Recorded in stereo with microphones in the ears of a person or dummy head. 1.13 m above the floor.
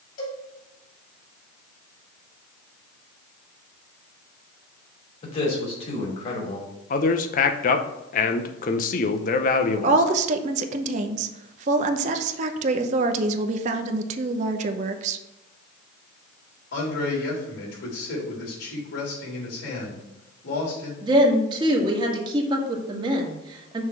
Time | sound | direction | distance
0.2 | a cowbell | 80° left | 3 m
5.2 | a man speaking | 40° left (ahead or behind) | 2.5 m
6.9 | a man speaking | 45° left (ahead or behind) | 0.7 m
9.8 | a woman speaking | 45° right (ahead or behind) | 0.8 m
16.7 | a man speaking | 75° left (ahead or behind) | 3.5 m
21.0 | a woman speaking | 25° right (ahead or behind) | 1.6 m